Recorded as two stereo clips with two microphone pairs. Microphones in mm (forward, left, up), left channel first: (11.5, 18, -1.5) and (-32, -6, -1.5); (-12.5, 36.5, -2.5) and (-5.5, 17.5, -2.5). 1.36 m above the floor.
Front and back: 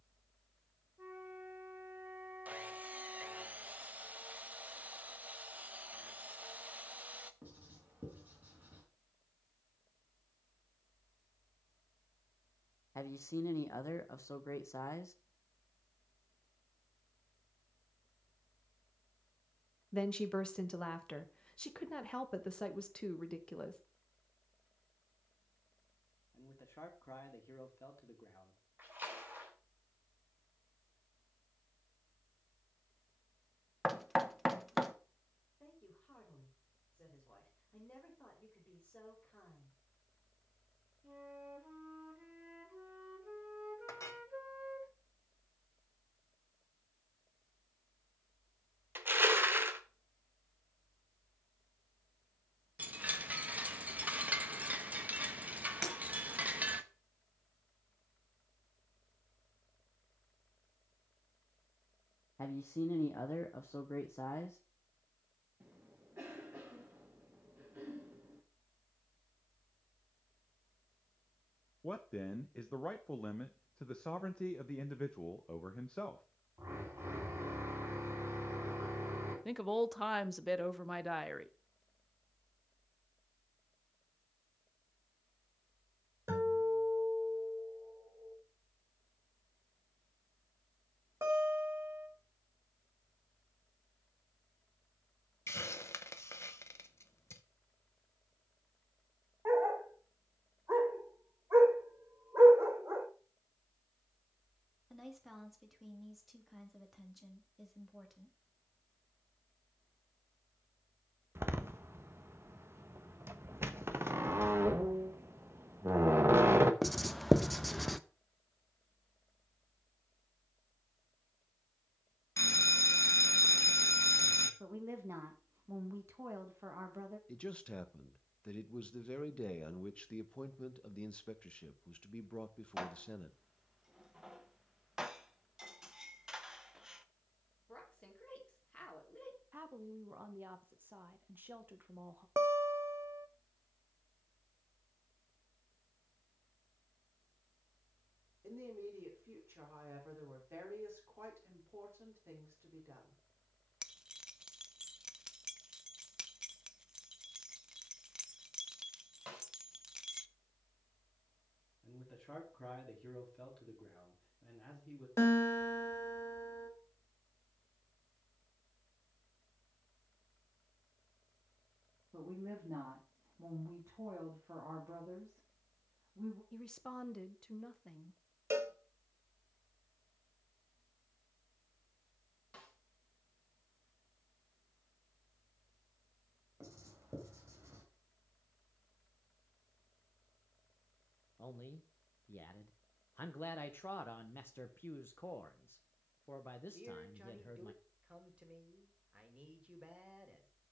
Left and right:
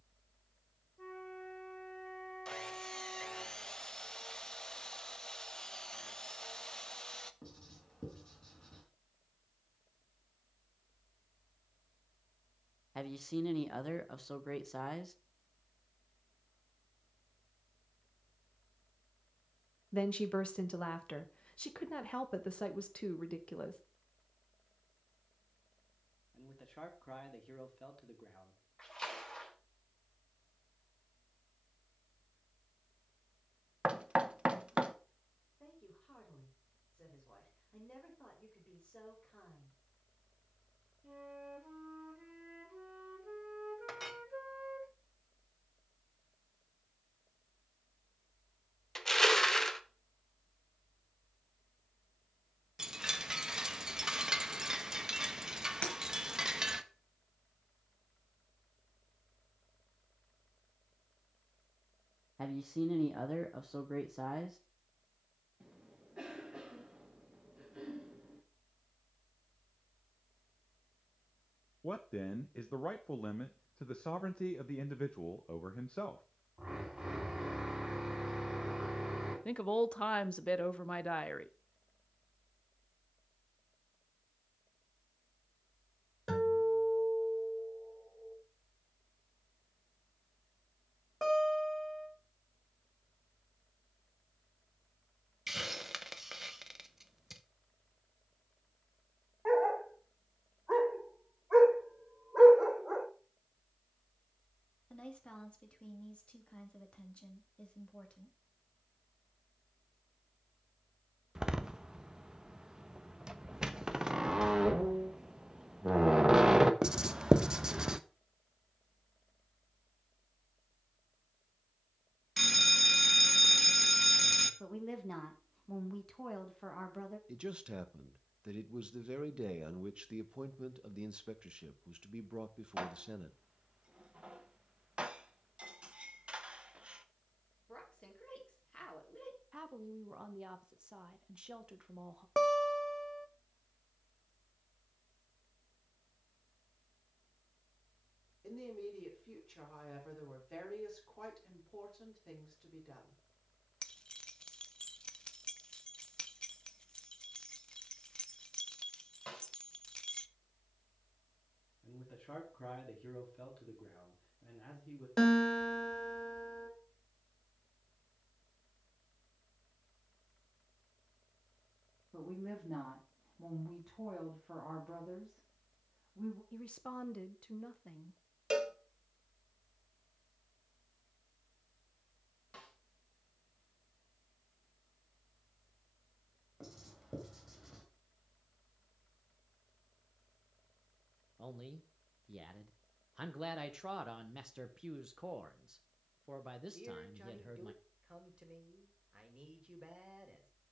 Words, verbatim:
Have you seen any other of so great size? Then she burst into laughter. She could not help it, the sight was too ridiculous. And with a sharp cry, the hero fell to the ground. Thank you heartily, said his wife. I never thought you could be so kind. Have you seen any other of so great size? What, then, is the rightful limit to the sovereignty of the individual over himself? Think of old times a bit over my diary. A nice balance between these two kinds of attention is important. But we live not when we toiled for our brother. It just happened that it was the very day on which the appointment of the inspectorship was to be brought before the Senate. Brooks and creeks, how it lit. Happily we were on the opposite side and sheltered from all harm. In the immediate future, however, there were various quite important things to be done. And with a sharp cry, the hero fell to the ground, and as he was... But we live not when we toiled for our brothers. We he responded to nothing. Only, he added, I'm glad I trod on Master Pugh's corns, for by this Dear time Johnny, he had heard my... Come to me, I need you bad, and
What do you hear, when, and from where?
1.0 s a flute: 160° left, 0.9 m
2.5 s sawing: 155° left, 0.7 m
7.4 s writing: 160° left, 4.5 m
12.9 s a man speaking: 35° left, 0.9 m
19.9 s a woman speaking: 100° left, 1.3 m
26.3 s a man speaking: 55° left, 2 m
28.8 s a splash: 160° left, 4.5 m
33.8 s knocking: 65° right, 1.0 m
35.6 s a man speaking: 85° left, 3.5 m
41.0 s a flute: 95° right, 1.8 m
43.9 s a clink: 20° left, 1.2 m
49.0 s crushing: 175° left, 0.9 m
52.8 s a chime: 110° right, 0.7 m
55.8 s breaking glass: 110° left, 4 m
62.4 s a man speaking: straight ahead, 0.9 m
65.6 s a cough: 115° right, 1.8 m
71.8 s a man speaking: 100° left, 0.7 m
76.6 s a drill: 125° right, 5 m
79.5 s a woman speaking: 120° left, 0.6 m
86.3 s a guitar: 175° right, 5 m
91.2 s a guitar: 175° right, 4.5 m
95.5 s a hiss: 5° left, 0.7 m
99.5 s a dog barking: 130° right, 1.9 m
104.9 s a woman speaking: 120° left, 2.5 m
111.3 s a door slam: 125° right, 0.9 m
116.8 s writing: 60° right, 0.6 m
122.4 s a bell: 30° left, 0.9 m
124.6 s a woman speaking: 175° left, 2 m
127.3 s a man speaking: 40° right, 1.0 m
132.8 s dishes clattering: 75° right, 0.9 m
137.7 s a woman speaking: 95° left, 3.5 m
139.5 s a woman speaking: 105° right, 1.4 m
142.4 s a guitar: straight behind, 0.5 m
148.4 s a woman speaking: 175° left, 4.5 m
153.8 s keys jangling: 135° left, 0.5 m
159.3 s a snare drum: 145° left, 4 m
161.8 s a man speaking: 105° left, 3 m
165.2 s a guitar: 55° left, 2 m
172.1 s a woman speaking: 150° right, 3 m
176.5 s a woman speaking: 105° left, 1.1 m
178.5 s a cowbell: 120° right, 0.8 m
182.5 s a snare drum: 95° left, 3.5 m
186.6 s writing: 145° right, 2.5 m
191.4 s a man speaking: 10° right, 0.9 m
196.7 s a man speaking: 85° right, 2.5 m